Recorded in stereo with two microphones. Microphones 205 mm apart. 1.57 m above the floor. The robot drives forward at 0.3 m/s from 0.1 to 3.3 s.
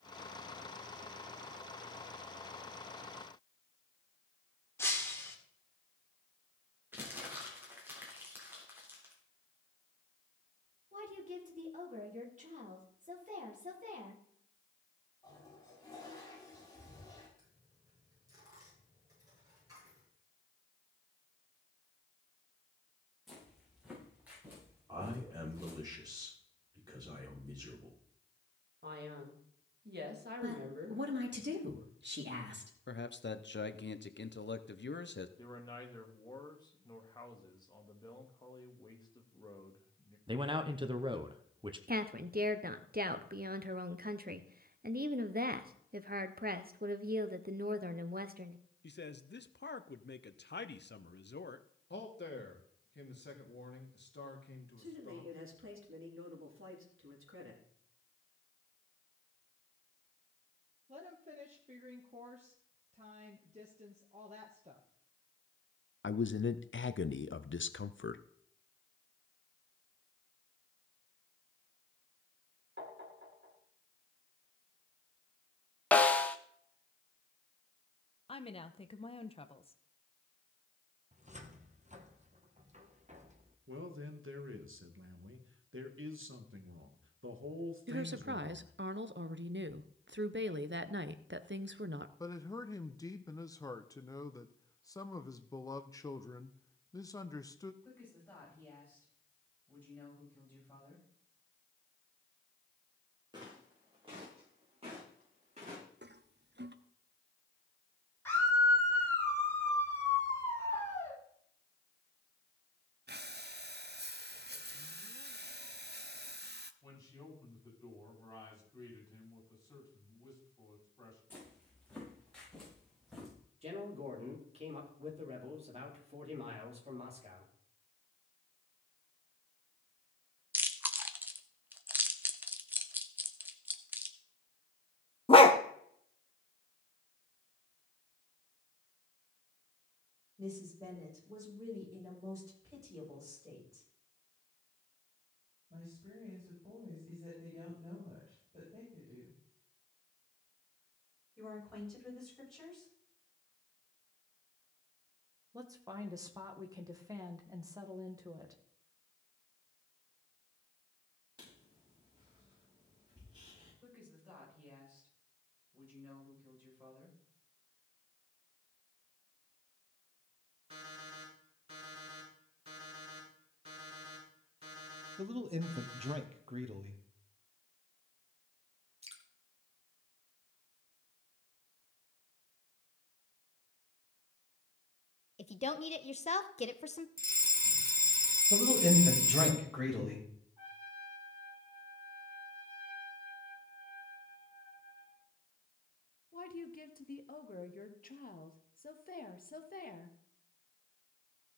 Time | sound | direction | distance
4.8 | breaking glass | 10° left (ahead or behind) | 1.7 m
6.9 | crumpling | 10° right (ahead or behind) | 3.5 m
10.9 | a woman speaking | 40° right (ahead or behind) | 3.5 m
15.2 | a toilet flushing | 20° left (ahead or behind) | 6 m
17.4 | a dropped coin | 15° right (ahead or behind) | 8 m
23.3 | footsteps | centre (ahead or behind) | 6 m
24.9 | a man speaking | 20° right (ahead or behind) | 5 m
28.8 | a man speaking | 55° right (ahead or behind) | 2.5 m
30.4 | a woman speaking | 60° right (ahead or behind) | 2.5 m
32.9 | a man speaking | 60° left (ahead or behind) | 0.8 m
35.4 | a man speaking | 20° left (ahead or behind) | 2.0 m
40.3 | a man speaking | 25° right (ahead or behind) | 0.8 m
41.9 | a woman speaking | 45° right (ahead or behind) | 0.9 m
48.8 | a man speaking | 60° left (ahead or behind) | 0.7 m
51.9 | a man speaking | 60° left (ahead or behind) | 2 m
54.8 | a man speaking | 85° right | 3.5 m
60.9 | a woman speaking | 35° right (ahead or behind) | 1.3 m
66.0 | a man speaking | 70° left (ahead or behind) | 0.6 m
72.8 | tapping | 60° right (ahead or behind) | 2.5 m
75.9 | a snare drum | 5° left (ahead or behind) | 0.9 m
78.3 | a woman speaking | 30° left (ahead or behind) | 0.8 m
81.1 | a cupboard door | 35° right (ahead or behind) | 1.2 m
83.7 | a man speaking | 80° right | 1.6 m
87.9 | a woman speaking | 65° right (ahead or behind) | 0.7 m
92.2 | a man speaking | 15° left (ahead or behind) | 0.8 m
97.8 | a woman speaking | 10° left (ahead or behind) | 7.5 m
103.3 | footsteps | 20° right (ahead or behind) | 5 m
106.0 | a toilet flushing | 60° right (ahead or behind) | 0.7 m
108.2 | a scream | 10° left (ahead or behind) | 5 m
113.1 | breathing | 55° right (ahead or behind) | 0.6 m
116.8 | a man speaking | 15° left (ahead or behind) | 5.5 m
121.3 | footsteps | 10° left (ahead or behind) | 6 m
123.6 | a man speaking | 30° right (ahead or behind) | 3.5 m
130.5 | chewing | 10° right (ahead or behind) | 0.8 m
135.3 | a dog barking | 25° left (ahead or behind) | 1.0 m
140.4 | a woman speaking | 15° right (ahead or behind) | 8.5 m
145.7 | a woman speaking | 30° right (ahead or behind) | 7.5 m
151.4 | a woman speaking | centre (ahead or behind) | 8.5 m
155.5 | a woman speaking | 15° right (ahead or behind) | 1.6 m
161.4 | writing | 20° right (ahead or behind) | 8.5 m
163.8 | a woman speaking | 10° right (ahead or behind) | 6.5 m
170.7 | an alarm clock | 30° right (ahead or behind) | 6 m
175.2 | a man speaking | 30° right (ahead or behind) | 1.2 m
179.0 | dripping | 30° right (ahead or behind) | 1.3 m
185.4 | a woman speaking | 35° left (ahead or behind) | 0.8 m
187.2 | a fire alarm | 45° right (ahead or behind) | 1.4 m
188.5 | a man speaking | centre (ahead or behind) | 6 m
190.6 | a trumpet | 15° right (ahead or behind) | 8.5 m
196.3 | a woman speaking | 45° left (ahead or behind) | 1.2 m